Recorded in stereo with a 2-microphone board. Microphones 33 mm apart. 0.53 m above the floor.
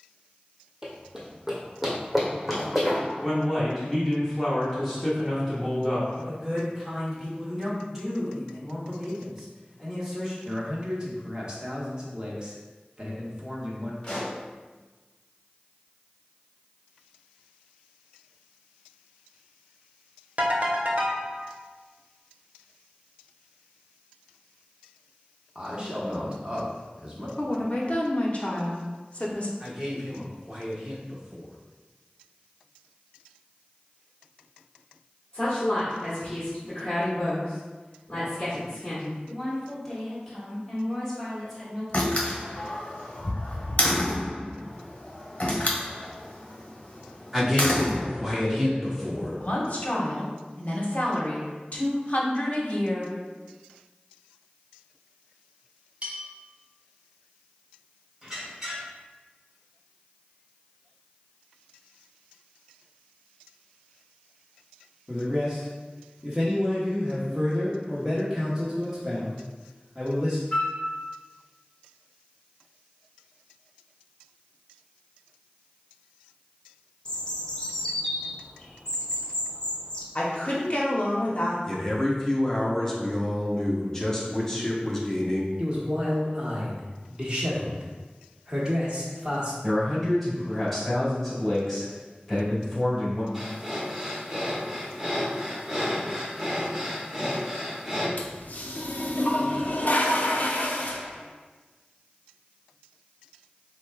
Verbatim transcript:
When light, knead in flour till stiff enough to mold up. The good, kind people who don't do anything won't believe this. Any assertion? There are hundreds and perhaps thousands of lakes that have been formed in one place. I shall mount up as much. But what have I done, my child? Said Miss. I gave him a quiet hint before. Such light has pierced the crowding woes, like scattered scanty. The wonderful day had come, and rose violets had no place. I gave him a quiet hint before. A month's trial, and then a salary, two hundred a year. For the rest, if any one of you have further or better counsel to expound, I will listen. I couldn't get along without you. In every few hours, we all knew just which ship was gaining. He was wild-eyed, disheveled, her dress fastened. There are hundreds and perhaps thousands of lakes that have been formed in one.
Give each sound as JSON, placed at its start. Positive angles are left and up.
{"t": 0.8, "sound": "running footsteps", "side_deg": -25, "distance_m": 1.0}
{"t": 3.2, "sound": "a man speaking", "side_deg": 5, "distance_m": 0.8}
{"t": 6.2, "sound": "a man speaking", "side_deg": -5, "distance_m": 1.7}
{"t": 10.4, "sound": "a man speaking", "side_deg": -30, "distance_m": 0.9}
{"t": 14.0, "sound": "a pop", "side_deg": 25, "distance_m": 1.7}
{"t": 20.4, "sound": "a ringtone", "side_deg": -50, "distance_m": 0.8}
{"t": 25.6, "sound": "a man speaking", "side_deg": -30, "distance_m": 1.3}
{"t": 27.4, "sound": "a woman speaking", "side_deg": 40, "distance_m": 0.8}
{"t": 29.6, "sound": "a man speaking", "side_deg": -25, "distance_m": 1.1}
{"t": 35.3, "sound": "a woman speaking", "side_deg": 20, "distance_m": 1.6}
{"t": 39.3, "sound": "a woman speaking", "side_deg": 5, "distance_m": 1.2}
{"t": 41.9, "sound": "a door slam", "side_deg": 40, "distance_m": 1.5}
{"t": 47.3, "sound": "a man speaking", "side_deg": -5, "distance_m": 1.3}
{"t": 49.4, "sound": "a woman speaking", "side_deg": 50, "distance_m": 0.9}
{"t": 56.0, "sound": "a bell", "side_deg": -45, "distance_m": 1.4}
{"t": 58.2, "sound": "a squeak", "side_deg": -5, "distance_m": 1.5}
{"t": 65.1, "sound": "a man speaking", "side_deg": -15, "distance_m": 1.0}
{"t": 70.5, "sound": "a flute", "side_deg": 25, "distance_m": 0.8}
{"t": 77.0, "sound": "a bird", "side_deg": 25, "distance_m": 0.9}
{"t": 80.2, "sound": "a woman speaking", "side_deg": 40, "distance_m": 1.0}
{"t": 81.7, "sound": "a man speaking", "side_deg": 15, "distance_m": 0.7}
{"t": 85.6, "sound": "a man speaking", "side_deg": -30, "distance_m": 1.3}
{"t": 89.6, "sound": "a man speaking", "side_deg": 10, "distance_m": 1.9}
{"t": 93.3, "sound": "breathing", "side_deg": -15, "distance_m": 1.1}
{"t": 98.2, "sound": "a toilet flushing", "side_deg": 55, "distance_m": 0.5}